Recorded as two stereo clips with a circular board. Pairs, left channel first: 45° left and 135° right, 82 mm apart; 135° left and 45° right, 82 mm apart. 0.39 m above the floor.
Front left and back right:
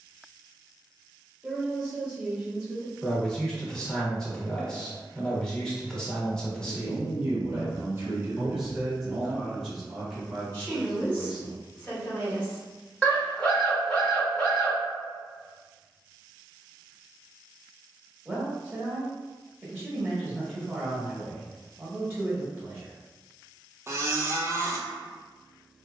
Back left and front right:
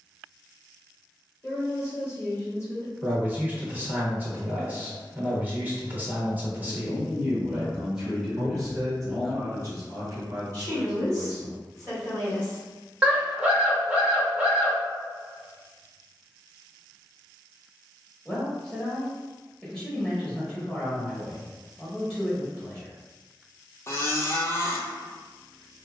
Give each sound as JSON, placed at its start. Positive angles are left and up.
{"t": 1.4, "sound": "a woman speaking", "azimuth_deg": 150, "distance_m": 1.2}
{"t": 3.0, "sound": "a man speaking", "azimuth_deg": -25, "distance_m": 0.8}
{"t": 6.6, "sound": "a man speaking", "azimuth_deg": -120, "distance_m": 1.2}
{"t": 8.4, "sound": "a man speaking", "azimuth_deg": -45, "distance_m": 1.3}
{"t": 10.5, "sound": "a woman speaking", "azimuth_deg": -10, "distance_m": 1.7}
{"t": 13.0, "sound": "a scream", "azimuth_deg": -10, "distance_m": 1.1}
{"t": 18.2, "sound": "a man speaking", "azimuth_deg": -145, "distance_m": 1.1}
{"t": 23.9, "sound": "a squeak", "azimuth_deg": 180, "distance_m": 0.6}